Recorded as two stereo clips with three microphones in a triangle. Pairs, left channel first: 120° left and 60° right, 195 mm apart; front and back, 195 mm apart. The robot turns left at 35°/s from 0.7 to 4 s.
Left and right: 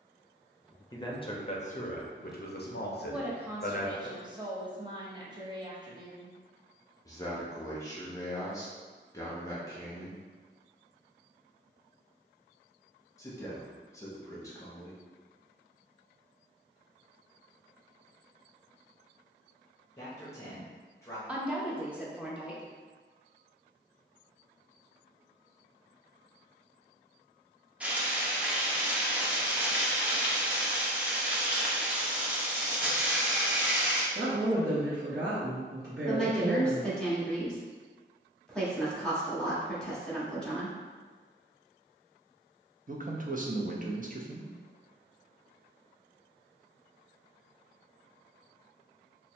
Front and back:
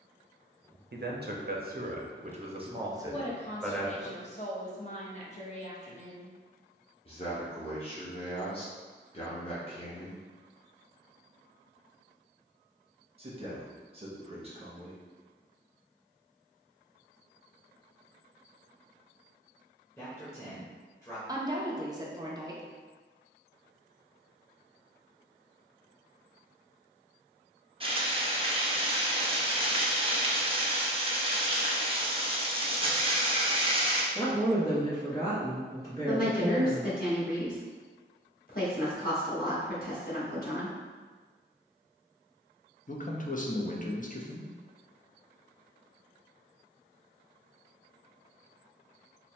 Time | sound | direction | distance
0.9 | a man speaking | 175° right | 0.6 m
3.1 | a woman speaking | 25° left | 0.9 m
7.0 | a man speaking | 50° left | 0.7 m
13.2 | a man speaking | straight behind | 1.0 m
20.0 | a man speaking | 60° left | 1.0 m
21.3 | a woman speaking | 135° right | 0.6 m
27.8 | frying | 140° right | 0.7 m
34.1 | a woman speaking | 75° right | 0.9 m
36.1 | a woman speaking | 35° left | 1.5 m
42.9 | a man speaking | 30° right | 0.6 m